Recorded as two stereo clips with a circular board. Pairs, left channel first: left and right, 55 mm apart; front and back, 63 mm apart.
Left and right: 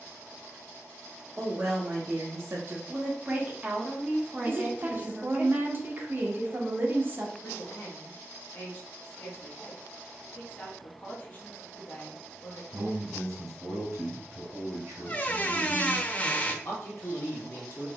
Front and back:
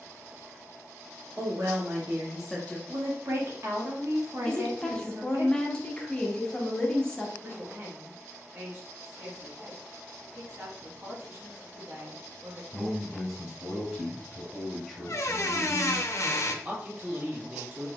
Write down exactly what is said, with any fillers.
Oh, well, my dear, he said to her, Will it break out on me for an is it best for a man to be created from a living substance? Little hen, aged scarcely a week, peeks out to the politicians of today or the Knowing Branson's loyalty to Holy Church and religion ought you to lead me to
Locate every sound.
1.4 s a woman speaking: 145° right, 1.6 m; by 2.8 s 50° right, 0.8 m
2.9 s a woman speaking: 150° right, 1.1 m
4.5 s a woman speaking: 70° right, 0.9 m
7.4 s a woman speaking: 130° left, 1.6 m
12.7 s a man speaking: 100° right, 2 m
15.1 s a squeak: 30° left, 0.6 m
16.6 s a man speaking: 115° left, 1.3 m